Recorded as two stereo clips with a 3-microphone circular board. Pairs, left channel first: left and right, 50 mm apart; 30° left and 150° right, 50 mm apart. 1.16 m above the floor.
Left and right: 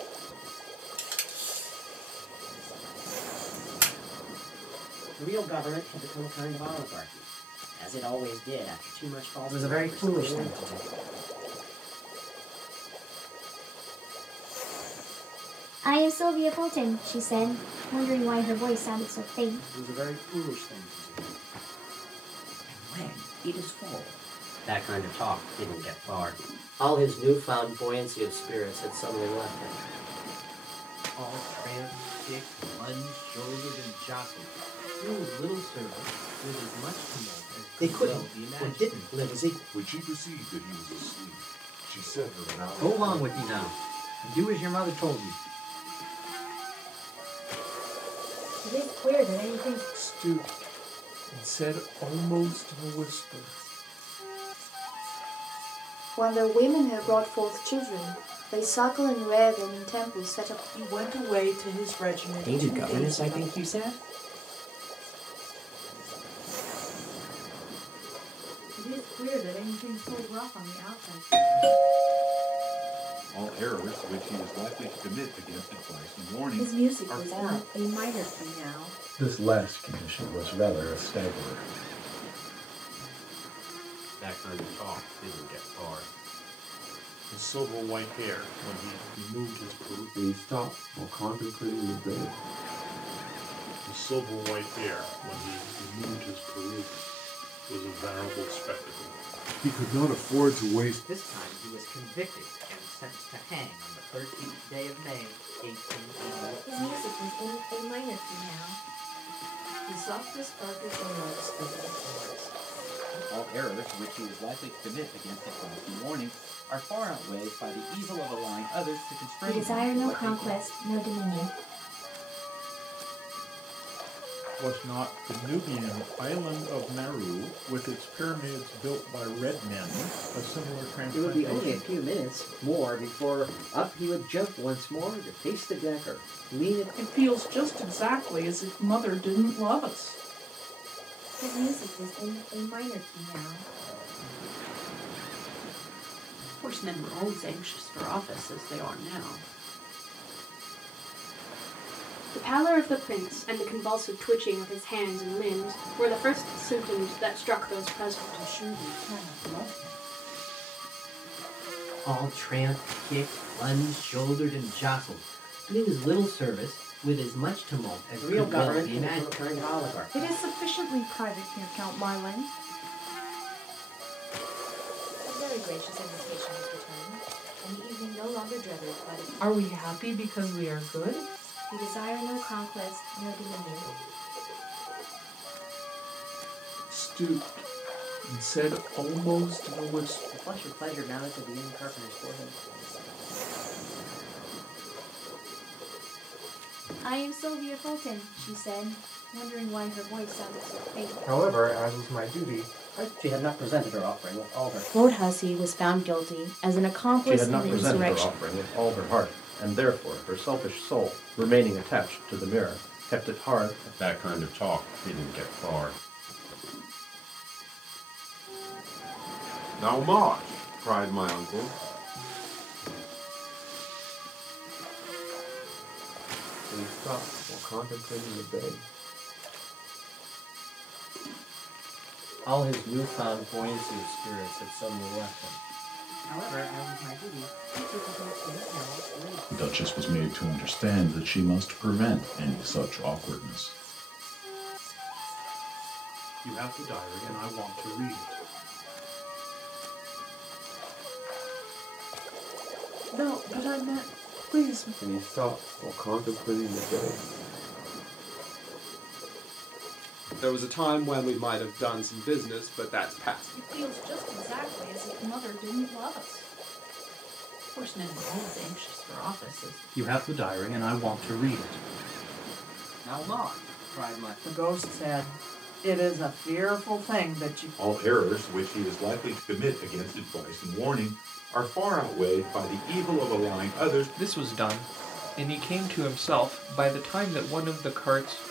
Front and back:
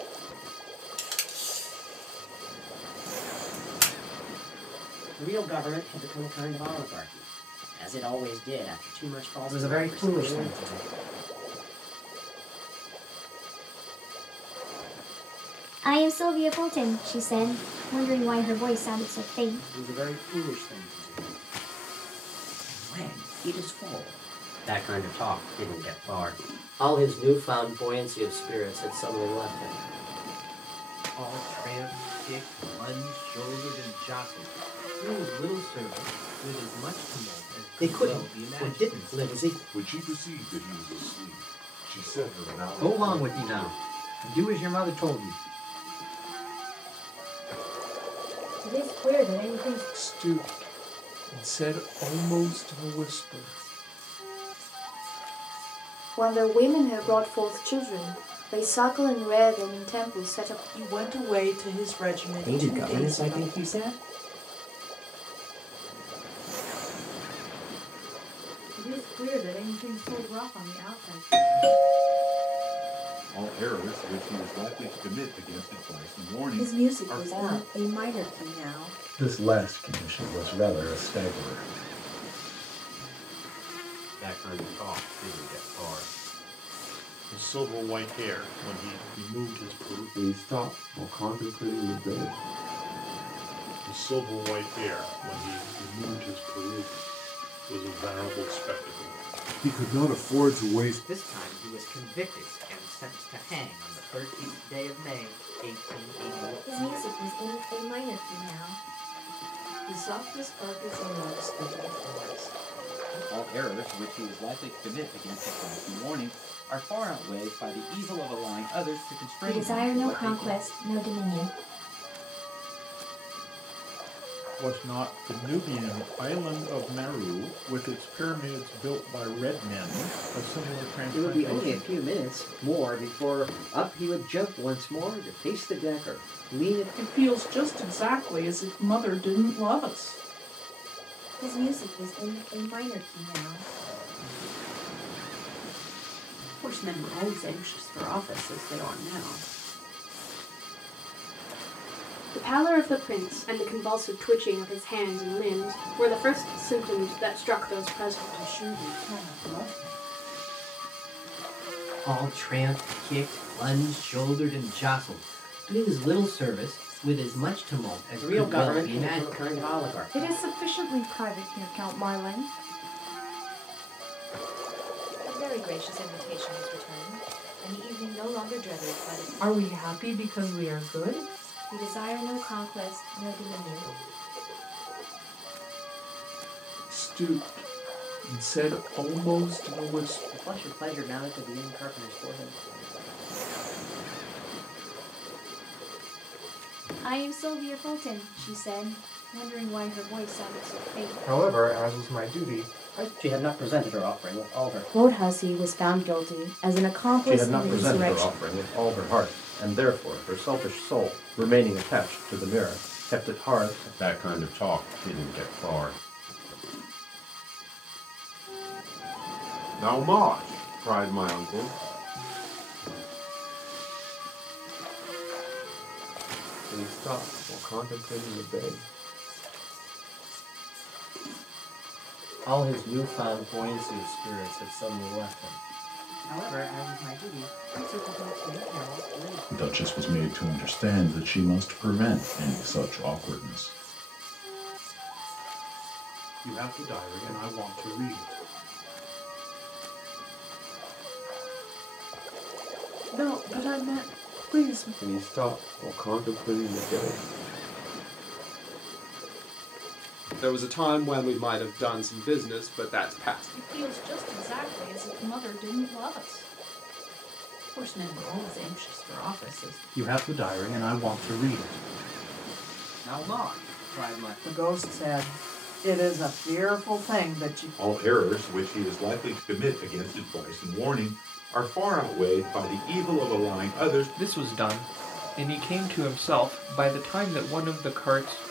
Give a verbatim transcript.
The real government had become a kind of oligarchy, as it always did after too much false. It was a very foolish thing to do. I am Sylvia Fulton, she said, wondering why her voice sounded so faint. It was a very foolish thing to do. When it is full. That kind of talk didn't get far. All his newfound buoyancy of spirits had suddenly left him. All tramp, kicked, lunged, shouldered, and jostled. Through his little service, with as much tumult as they couldn't or didn't live as equal. When she perceived that he was asleep, she set her an hour. Go along with you now, and do as your mother told you. It is clear that anything stooped and said almost in a whisper. When the women had brought forth children, they suckle and rear them in temples set up. He went away to his regiment. Painted governess, I think you said? It is clear that anything so rough on the outside. All errors which he was likely to commit against advice and warning. His music was not a minor thing now. This last condition was rather a staggerer. That kind of talk didn't get far. His silver white hair, when he removed his coat, he stopped while contemplating the bed. His silver white hair, when he removed his peruke, was a venerable spectacle. He could not afford to waste. This time he was convicted and sentenced to hang on the thirteenth day of May, eighteen eighty-one. His music was in a minor key now. The softest carpets and rugs of the floors. All errors which he was likely to commit against advice and warning are far outweighed by the evil of allowing others to constrain him. He desired no conquest, no dominion. Was not the Nubian island of Nauru, with its pyramids built by red men, a similar transplantation? It would be only a few minutes more before up he would jump once more to face the deck or lean it. It feels just exactly as if Mother didn't love us. His music is in a minor key now. Horsemen were always anxious for office, as they are now. The pallor of the prince and the convulsive twitching of his hands and limbs were the first symptoms that struck those present. Assuredly cannot love him. All tramped, kicked, lunged, shouldered, and jostled, doing his little service with as much tumult as real government can become a kind of oligarchy. It is sufficiently private here, Count Marlin. A very gracious invitation was returned, and the evening no longer dreaded by the... Are we happy because we are good? We desire no conquest, no dominion. Stooped and said almost in a whisper. A flush of pleasure mounted to the young carpenter's forehead. I am Sylvia Fulton, she said, wondering why her voice sounded so faint. However, as was my duty, I... She had not presented her offering with all her... Lord Hussey was found guilty as an accomplice in the insurrection. She had not presented her offering with all her heart, and therefore her selfish soul, remaining attached to the mirror, kept it hard. That kind of talk didn't get far. Now march, cried my uncle. And he stopped while contemplating the bed. All his newfound buoyancy of spirits had suddenly left him. However, as was my duty, I took the back to the Duchess was made to understand that she must prevent any such awkwardness. You have the diary, and I want to read it. No, but I meant, please. And he stopped while contemplating the bed. There was a time when we might have done some business, but that's past. It feels just exactly as if Mother didn't love us. Horsemen were always anxious for offices. You have the diary, and I want to read it. Now march, cried my... The ghost said, it is a fearful thing that you... All errors which he is likely to commit against advice and warning are far outweighed by the evil of allowing others... This was done, and he came to himself by the time that one of the carts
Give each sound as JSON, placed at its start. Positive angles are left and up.
{"t": 1.0, "sound": "tape being pulled", "azimuth_deg": -65, "distance_m": 1.2}
{"t": 5.2, "sound": "a man speaking", "azimuth_deg": 130, "distance_m": 1.0}
{"t": 9.5, "sound": "a man speaking", "azimuth_deg": -140, "distance_m": 1.6}
{"t": 15.8, "sound": "a woman speaking", "azimuth_deg": -70, "distance_m": 1.1}
{"t": 19.7, "sound": "a man speaking", "azimuth_deg": -120, "distance_m": 1.1}
{"t": 22.7, "sound": "a woman speaking", "azimuth_deg": 120, "distance_m": 0.7}
{"t": 24.6, "sound": "a man speaking", "azimuth_deg": -150, "distance_m": 1.4}
{"t": 26.8, "sound": "a man speaking", "azimuth_deg": 85, "distance_m": 0.9}
{"t": 31.2, "sound": "a man speaking", "azimuth_deg": -110, "distance_m": 1.0}
{"t": 37.8, "sound": "a man speaking", "azimuth_deg": -100, "distance_m": 0.9}
{"t": 39.7, "sound": "a man speaking", "azimuth_deg": -90, "distance_m": 0.9}
{"t": 42.8, "sound": "a man speaking", "azimuth_deg": -130, "distance_m": 1.3}
{"t": 48.6, "sound": "a woman speaking", "azimuth_deg": -140, "distance_m": 1.4}
{"t": 49.9, "sound": "a woman speaking", "azimuth_deg": -60, "distance_m": 0.9}
{"t": 56.2, "sound": "a woman speaking", "azimuth_deg": 70, "distance_m": 0.6}
{"t": 60.7, "sound": "a woman speaking", "azimuth_deg": 140, "distance_m": 1.1}
{"t": 62.4, "sound": "a woman speaking", "azimuth_deg": 180, "distance_m": 0.8}
{"t": 68.8, "sound": "a woman speaking", "azimuth_deg": -120, "distance_m": 0.9}
{"t": 71.3, "sound": "a doorbell", "azimuth_deg": -120, "distance_m": 1.5}
{"t": 73.3, "sound": "a man speaking", "azimuth_deg": -170, "distance_m": 1.1}
{"t": 76.6, "sound": "a woman speaking", "azimuth_deg": -140, "distance_m": 0.8}
{"t": 79.2, "sound": "a man speaking", "azimuth_deg": -140, "distance_m": 1.4}
{"t": 84.2, "sound": "a man speaking", "azimuth_deg": 170, "distance_m": 0.9}
{"t": 87.3, "sound": "a man speaking", "azimuth_deg": -95, "distance_m": 0.5}
{"t": 90.2, "sound": "a man speaking", "azimuth_deg": -125, "distance_m": 1.2}
{"t": 93.8, "sound": "a man speaking", "azimuth_deg": 150, "distance_m": 0.9}
{"t": 99.6, "sound": "a man speaking", "azimuth_deg": 40, "distance_m": 0.8}
{"t": 101.1, "sound": "a man speaking", "azimuth_deg": -65, "distance_m": 1.0}
{"t": 106.7, "sound": "a woman speaking", "azimuth_deg": 160, "distance_m": 0.9}
{"t": 109.9, "sound": "a woman speaking", "azimuth_deg": -130, "distance_m": 1.3}
{"t": 113.3, "sound": "a man speaking", "azimuth_deg": -80, "distance_m": 1.1}
{"t": 119.5, "sound": "a woman speaking", "azimuth_deg": 135, "distance_m": 1.3}
{"t": 124.6, "sound": "a man speaking", "azimuth_deg": -115, "distance_m": 0.5}
{"t": 131.1, "sound": "a man speaking", "azimuth_deg": 95, "distance_m": 0.6}
{"t": 137.0, "sound": "a woman speaking", "azimuth_deg": -120, "distance_m": 1.2}
{"t": 141.4, "sound": "a woman speaking", "azimuth_deg": -125, "distance_m": 1.1}
{"t": 146.6, "sound": "a woman speaking", "azimuth_deg": -165, "distance_m": 0.9}
{"t": 152.3, "sound": "a woman speaking", "azimuth_deg": 60, "distance_m": 0.7}
{"t": 158.4, "sound": "a woman speaking", "azimuth_deg": -115, "distance_m": 0.8}
{"t": 162.1, "sound": "a man speaking", "azimuth_deg": 130, "distance_m": 1.2}
{"t": 168.2, "sound": "a man speaking", "azimuth_deg": 95, "distance_m": 0.7}
{"t": 170.1, "sound": "a woman speaking", "azimuth_deg": 155, "distance_m": 0.7}
{"t": 175.3, "sound": "a woman speaking", "azimuth_deg": -75, "distance_m": 0.7}
{"t": 179.4, "sound": "a woman speaking", "azimuth_deg": 165, "distance_m": 0.9}
{"t": 181.7, "sound": "a woman speaking", "azimuth_deg": 135, "distance_m": 1.3}
{"t": 186.9, "sound": "a woman speaking", "azimuth_deg": 140, "distance_m": 0.6}
{"t": 190.3, "sound": "a man speaking", "azimuth_deg": 150, "distance_m": 0.7}
{"t": 197.0, "sound": "a woman speaking", "azimuth_deg": 95, "distance_m": 0.6}
{"t": 201.3, "sound": "a man speaking", "azimuth_deg": 145, "distance_m": 1.1}
{"t": 203.2, "sound": "a man speaking", "azimuth_deg": -90, "distance_m": 1.2}
{"t": 204.9, "sound": "a woman speaking", "azimuth_deg": -175, "distance_m": 0.5}
{"t": 207.3, "sound": "a man speaking", "azimuth_deg": -140, "distance_m": 0.7}
{"t": 214.0, "sound": "a man speaking", "azimuth_deg": 5, "distance_m": 0.5}
{"t": 219.8, "sound": "a man speaking", "azimuth_deg": -170, "distance_m": 0.9}
{"t": 226.7, "sound": "a man speaking", "azimuth_deg": -65, "distance_m": 0.7}
{"t": 232.4, "sound": "a man speaking", "azimuth_deg": -135, "distance_m": 1.5}
{"t": 236.3, "sound": "a man speaking", "azimuth_deg": 125, "distance_m": 1.2}
{"t": 239.5, "sound": "a man speaking", "azimuth_deg": -165, "distance_m": 1.1}
{"t": 246.4, "sound": "a man speaking", "azimuth_deg": -150, "distance_m": 0.8}
{"t": 253.1, "sound": "a woman speaking", "azimuth_deg": -100, "distance_m": 0.8}
{"t": 255.0, "sound": "a man speaking", "azimuth_deg": -50, "distance_m": 0.7}
{"t": 260.4, "sound": "a man speaking", "azimuth_deg": 75, "distance_m": 0.5}
{"t": 263.6, "sound": "a woman speaking", "azimuth_deg": -45, "distance_m": 0.7}
{"t": 267.8, "sound": "a woman speaking", "azimuth_deg": -150, "distance_m": 1.1}
{"t": 269.9, "sound": "a man speaking", "azimuth_deg": -140, "distance_m": 1.5}
{"t": 273.0, "sound": "a man speaking", "azimuth_deg": -140, "distance_m": 1.6}
{"t": 274.4, "sound": "a woman speaking", "azimuth_deg": -140, "distance_m": 0.9}
{"t": 277.8, "sound": "a man speaking", "azimuth_deg": -105, "distance_m": 0.9}
{"t": 284.2, "sound": "a man speaking", "azimuth_deg": -145, "distance_m": 0.5}